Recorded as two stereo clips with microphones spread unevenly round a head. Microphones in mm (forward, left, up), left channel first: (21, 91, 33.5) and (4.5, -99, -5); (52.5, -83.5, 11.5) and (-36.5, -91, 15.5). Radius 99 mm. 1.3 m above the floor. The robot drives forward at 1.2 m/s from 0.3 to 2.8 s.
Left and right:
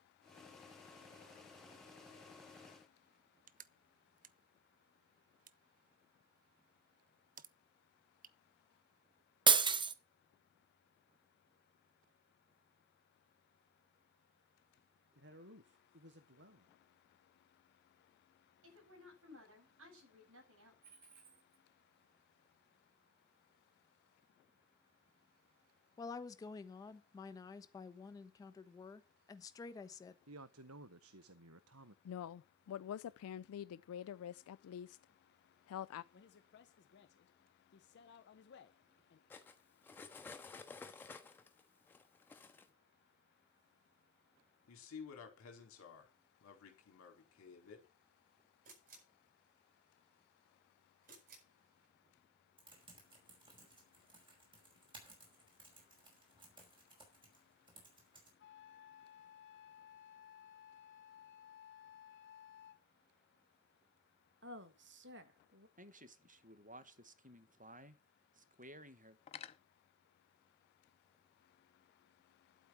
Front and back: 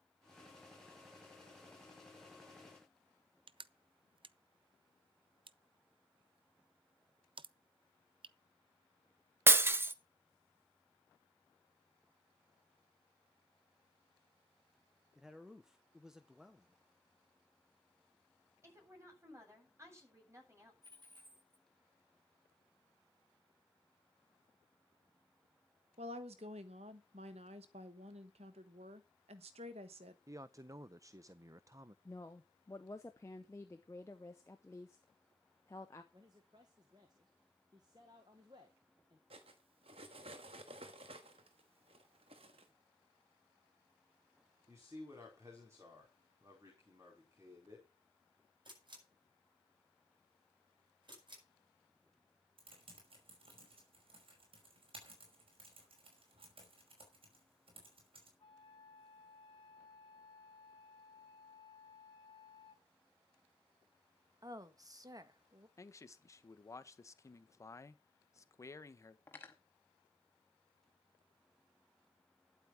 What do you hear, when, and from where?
3.5 s crushing: 145° right, 0.6 m
9.5 s breaking glass: 160° right, 0.6 m
15.2 s a man speaking: 90° right, 1.2 m
18.6 s a woman speaking: 115° right, 8.5 m
20.8 s a dropped coin: 140° right, 9.5 m
26.0 s a woman speaking: 160° left, 1.1 m
30.3 s a man speaking: 120° right, 0.6 m
32.0 s a woman speaking: 75° left, 0.5 m
36.1 s a man speaking: 125° left, 1.2 m
39.3 s cutlery clinking: 160° left, 1.2 m
44.7 s a man speaking: 110° left, 4.5 m
48.6 s a camera shutter: 145° right, 8 m
52.6 s typing on a keyboard: 165° right, 5 m
58.4 s a flute: 55° left, 1.2 m
64.4 s a woman speaking: 125° right, 1.8 m
65.8 s a man speaking: 50° right, 1.5 m
69.3 s cutlery clinking: 75° left, 0.8 m